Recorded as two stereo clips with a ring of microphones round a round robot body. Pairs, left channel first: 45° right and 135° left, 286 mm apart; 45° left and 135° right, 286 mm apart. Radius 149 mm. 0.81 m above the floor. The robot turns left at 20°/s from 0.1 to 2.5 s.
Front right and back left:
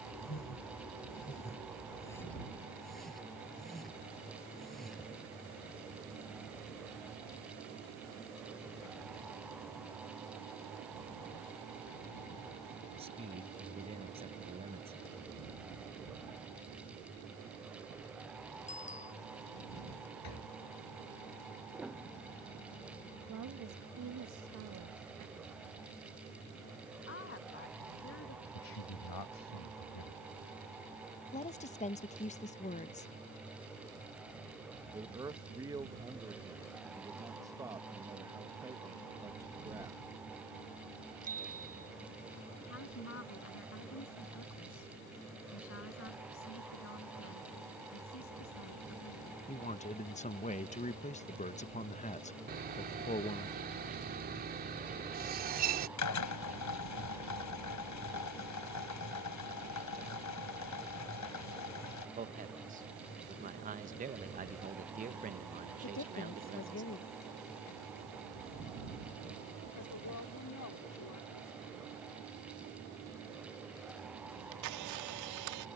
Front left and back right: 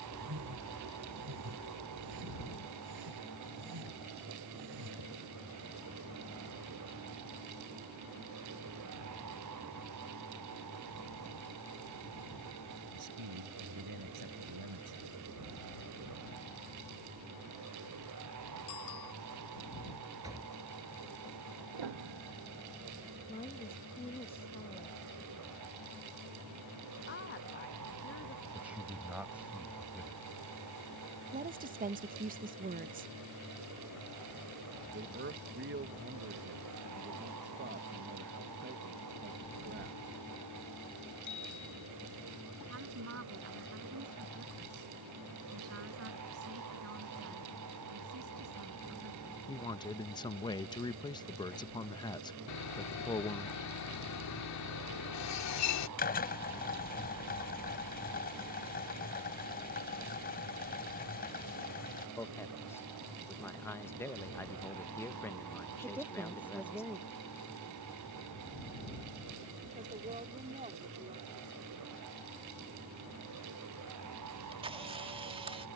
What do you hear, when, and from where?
0.2 s a whoosh: 90° right; by 5.1 s 135° right
12.9 s a man speaking: 155° right
18.7 s a bicycle bell: 20° left
20.2 s a door slam: 55° right
21.7 s a piano: 135° right
23.3 s a woman speaking: 115° left
27.1 s a woman speaking: straight ahead
28.5 s a man speaking: 50° right
31.3 s a woman speaking: 95° right
34.9 s a man speaking: 155° right
41.2 s a bicycle bell: 70° left
42.6 s a woman speaking: 90° right
49.5 s a man speaking: 15° right
52.5 s sawing: 75° left
56.0 s a drill: 15° right
62.2 s a man speaking: 120° left
65.8 s a woman speaking: 50° right
69.7 s a woman speaking: 70° right
74.3 s a camera shutter: 155° left